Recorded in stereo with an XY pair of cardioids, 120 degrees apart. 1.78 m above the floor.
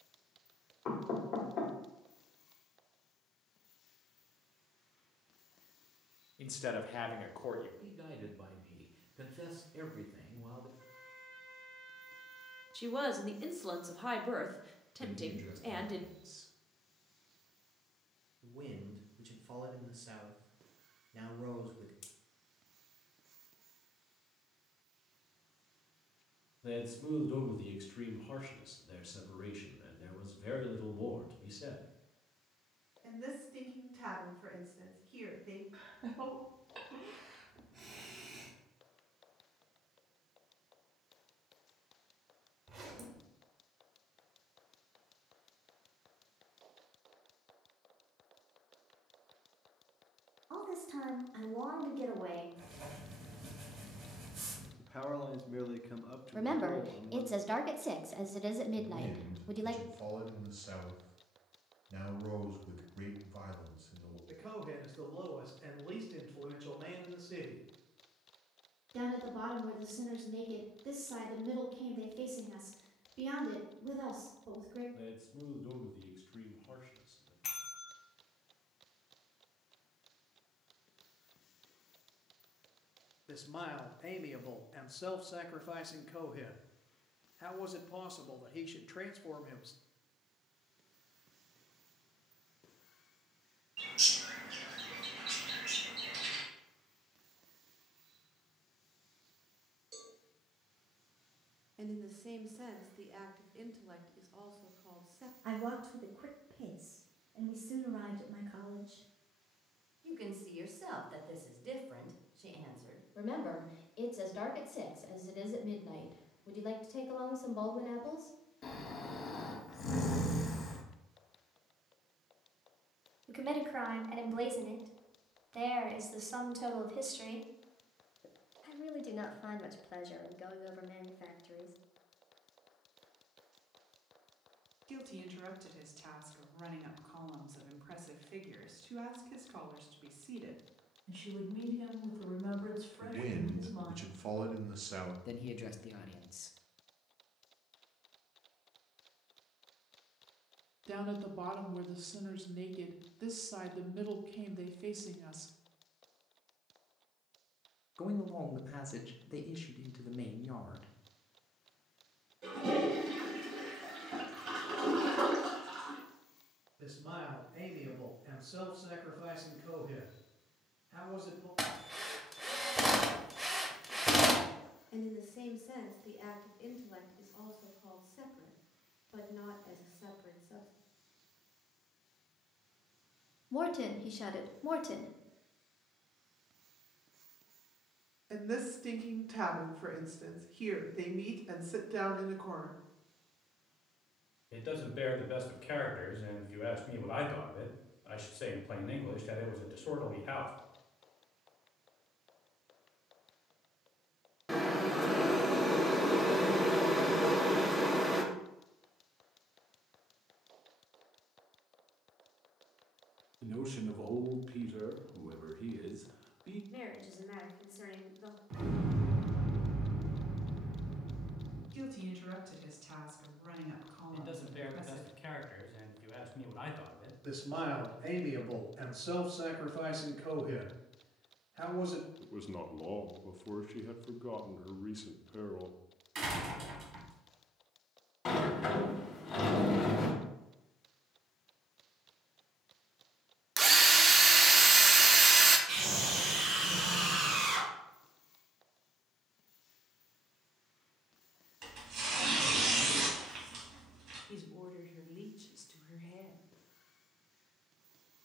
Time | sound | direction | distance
0.8 | knocking | 60° left | 1.4 m
6.4 | a man speaking | 70° left | 0.7 m
7.8 | a man speaking | 35° right | 1.0 m
10.8 | a trumpet | 70° right | 1.9 m
12.7 | a woman speaking | straight ahead | 0.8 m
15.0 | a man speaking | 50° right | 1.5 m
18.4 | a man speaking | 60° right | 1.1 m
22.0 | a pop | 70° left | 1.6 m
26.6 | a man speaking | 60° left | 1.4 m
33.0 | a woman speaking | 65° right | 2 m
35.7 | laughter | 50° right | 0.9 m
42.7 | a zipper | 60° right | 1.4 m
50.5 | a woman speaking | 70° right | 1.2 m
52.6 | writing | 65° right | 1.7 m
54.8 | a man speaking | 5° left | 0.6 m
56.3 | a woman speaking | 15° right | 0.6 m
58.8 | a man speaking | 70° right | 1.8 m
64.3 | a man speaking | 35° right | 1.0 m
68.9 | a woman speaking | 65° right | 1.2 m
74.9 | a man speaking | 65° left | 1.5 m
77.4 | a bell | 45° left | 0.6 m
83.3 | a man speaking | 30° left | 0.5 m
93.8 | a bird | 70° right | 2 m
99.9 | a cowbell | 65° right | 1.5 m
101.8 | a woman speaking | 20° right | 0.8 m
105.4 | a woman speaking | 65° right | 0.6 m
110.0 | a woman speaking | 50° right | 1.3 m
113.2 | a woman speaking | 60° left | 1.5 m
118.6 | snoring | 45° left | 0.9 m
123.3 | a woman speaking | 35° right | 1.1 m
128.2 | a woman speaking | 50° left | 0.7 m
134.9 | a woman speaking | 60° right | 1.1 m
141.1 | a woman speaking | 65° right | 2.0 m
143.0 | a man speaking | 60° right | 0.6 m
145.2 | a man speaking | 60° left | 0.6 m
150.9 | a woman speaking | 50° right | 0.8 m
158.0 | a man speaking | 30° left | 0.6 m
162.4 | a toilet flushing | 65° right | 2 m
166.8 | a man speaking | 65° right | 2 m
171.6 | a drill | 10° right | 0.9 m
174.9 | a woman speaking | 70° left | 1.4 m
183.5 | a woman speaking | 55° left | 0.8 m
188.3 | a woman speaking | 50° right | 1.0 m
194.5 | a man speaking | 70° left | 1.5 m
204.5 | boiling | 5° right | 0.9 m
213.4 | a man speaking | 50° right | 0.9 m
216.7 | a woman speaking | 55° left | 1.2 m
218.5 | an explosion | 70° right | 2.5 m
221.7 | a woman speaking | 70° right | 2.5 m
224.1 | a man speaking | 25° left | 1.1 m
227.2 | a man speaking | 70° right | 1.9 m
232.2 | a man speaking | 10° left | 0.5 m
236.2 | a door slam | 60° right | 1.7 m
238.2 | a sliding door | 45° left | 1.4 m
243.6 | a drill | 35° right | 0.6 m
245.7 | a scream | 60° right | 1.9 m
251.6 | tearing paper | 70° right | 2.5 m
254.3 | a woman speaking | 40° left | 1.0 m